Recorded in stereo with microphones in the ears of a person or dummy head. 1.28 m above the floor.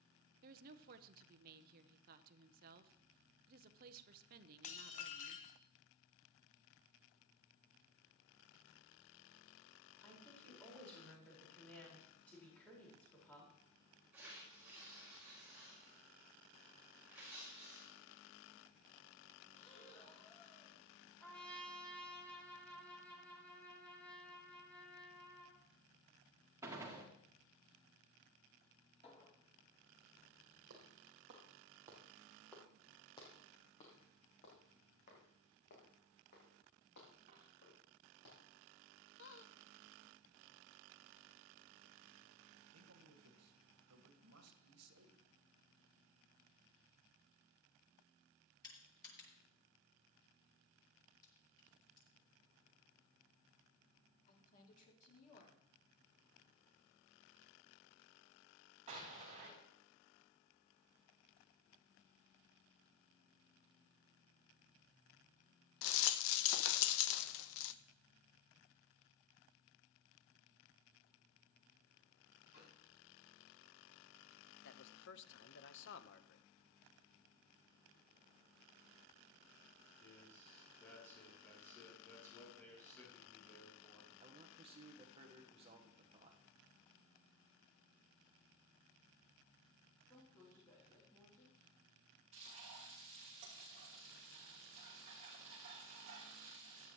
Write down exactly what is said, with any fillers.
There is no fortune to be made here, he thought to himself. It is a place for spending and not earning. I think you always remember the command to be courteous, Papa. Planned a trip to New York. That was the first time that I saw Margaret. Yes, that's it, that's it. That's what they're sending me there for. I will not pursue the further result of the thought. Don't go to bed yet, Morgan.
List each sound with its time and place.
0.4 s a woman speaking: 50° right (ahead or behind), 0.7 m
4.6 s dishes clattering: 40° left (ahead or behind), 0.5 m
10.0 s a woman speaking: 10° left (ahead or behind), 5 m
14.1 s tearing paper: 5° right (ahead or behind), 4.5 m
19.6 s breathing: 35° left (ahead or behind), 5.5 m
21.2 s a trumpet: 5° left (ahead or behind), 2.5 m
26.6 s a gunshot: 15° right (ahead or behind), 1.6 m
29.0 s a clink: 35° left (ahead or behind), 5 m
30.7 s footsteps: 45° right (ahead or behind), 2.5 m; by 38.3 s 60° left (ahead or behind), 8.5 m
37.3 s a dropped coin: 40° right (ahead or behind), 2 m
39.2 s a squeak: 65° left (ahead or behind), 1.0 m
42.7 s a man speaking: 80° right, 1.7 m
48.6 s crushing: 20° left (ahead or behind), 6 m
54.3 s a woman speaking: 40° left (ahead or behind), 2.5 m
58.9 s an explosion: 35° right (ahead or behind), 3.5 m
65.8 s a rattle: 75° left (ahead or behind), 0.5 m
72.5 s a gunshot: 90° left, 8.5 m
74.7 s a man speaking: 60° left (ahead or behind), 0.9 m
80.0 s a man speaking: 15° left (ahead or behind), 3 m
84.2 s a man speaking: 25° right (ahead or behind), 1.1 m
90.1 s a woman speaking: 20° left (ahead or behind), 3.5 m
92.3 s frying: 30° right (ahead or behind), 2.5 m